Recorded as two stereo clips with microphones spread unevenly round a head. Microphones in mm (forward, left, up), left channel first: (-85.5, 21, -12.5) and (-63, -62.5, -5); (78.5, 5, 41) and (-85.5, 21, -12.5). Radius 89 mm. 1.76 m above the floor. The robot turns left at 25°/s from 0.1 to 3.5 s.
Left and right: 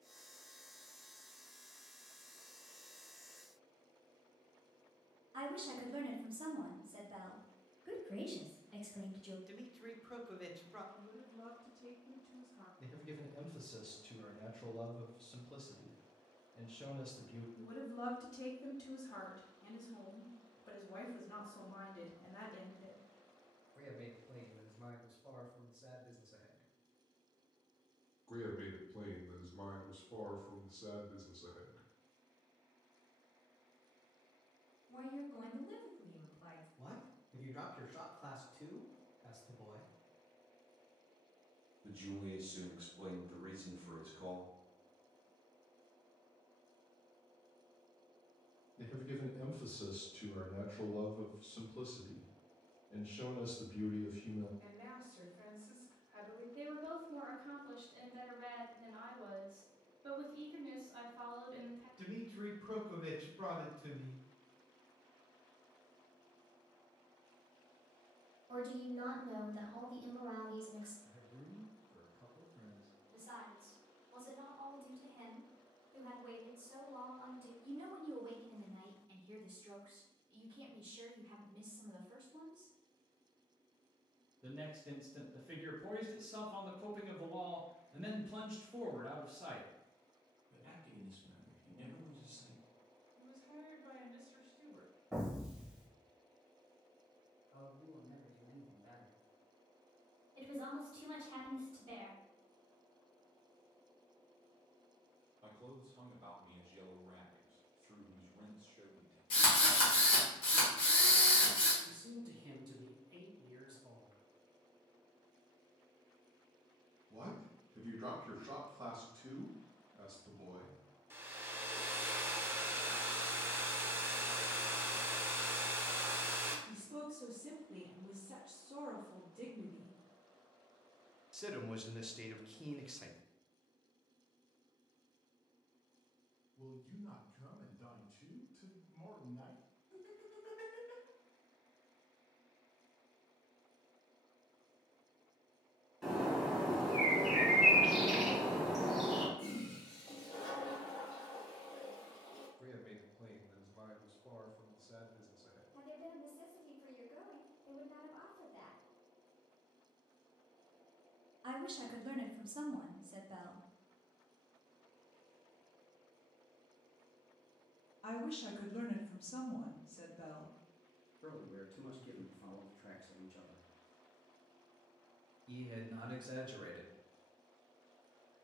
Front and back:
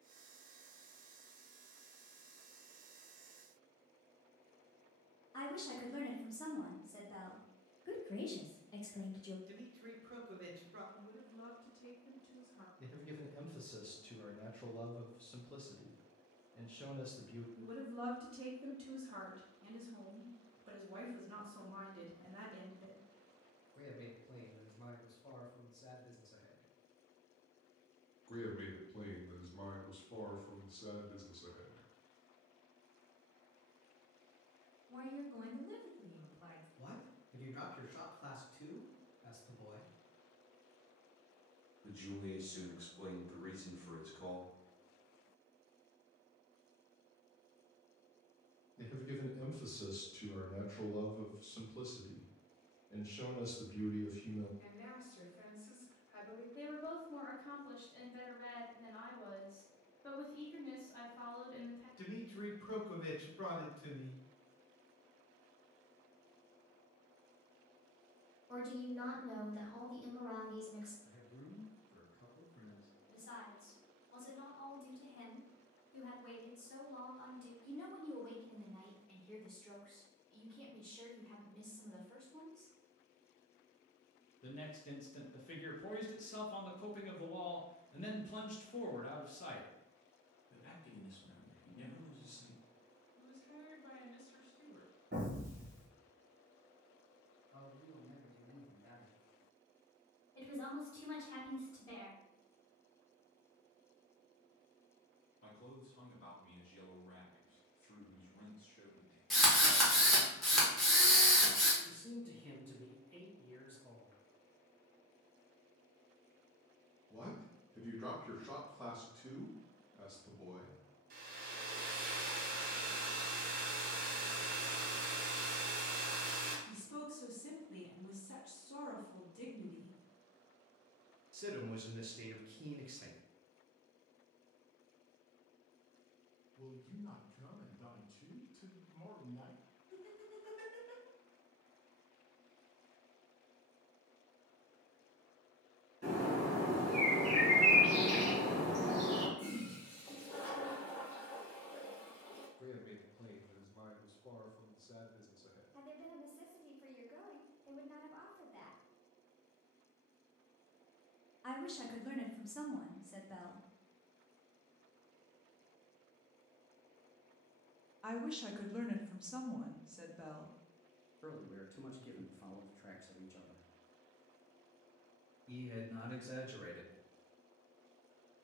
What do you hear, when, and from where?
5.3 s a woman speaking: 65° right, 0.8 m
7.8 s a woman speaking: 5° left, 0.6 m
9.5 s a man speaking: 155° right, 0.6 m
10.9 s a woman speaking: 10° left, 0.7 m
12.8 s a man speaking: 25° left, 0.6 m
17.6 s a woman speaking: 110° left, 0.7 m
23.7 s a man speaking: 15° right, 0.7 m
28.3 s a man speaking: 35° left, 1.0 m
34.9 s a woman speaking: 90° left, 0.9 m
36.8 s a man speaking: 25° left, 1.0 m
41.8 s a man speaking: 75° right, 1.4 m
48.8 s a man speaking: 65° left, 1.1 m
54.6 s a woman speaking: 30° right, 1.6 m
56.5 s a woman speaking: 70° right, 1.1 m
62.0 s a man speaking: 15° right, 1.2 m
68.5 s a woman speaking: 100° right, 1.3 m
71.0 s a man speaking: straight ahead, 1.0 m
73.1 s a woman speaking: 35° right, 1.7 m
77.6 s a woman speaking: 80° right, 1.2 m
84.4 s a man speaking: 5° right, 0.8 m
90.5 s a man speaking: 35° right, 1.6 m
93.2 s a woman speaking: 15° right, 1.4 m
95.1 s an explosion: 145° right, 1.0 m
97.5 s a man speaking: 35° right, 1.6 m
100.3 s a woman speaking: 75° right, 1.4 m
105.4 s a man speaking: 30° right, 1.1 m
109.3 s a drill: 75° left, 0.9 m
111.8 s a man speaking: 70° right, 0.9 m
117.1 s a man speaking: 95° right, 1.4 m
121.1 s a hair dryer: 140° right, 0.5 m
126.7 s a woman speaking: 30° right, 1.1 m
131.3 s a man speaking: 150° right, 0.5 m
136.6 s a man speaking: 35° left, 0.8 m
139.9 s laughter: 55° left, 1.4 m
146.0 s a bird: 145° right, 1.5 m
149.4 s a toilet flushing: 55° left, 0.7 m
152.6 s a man speaking: 15° left, 0.5 m
155.7 s a woman speaking: 80° left, 0.8 m
161.4 s a woman speaking: 85° right, 0.5 m
168.0 s a woman speaking: 85° left, 0.5 m
171.2 s a man speaking: 70° left, 0.6 m
175.5 s a man speaking: 110° right, 0.8 m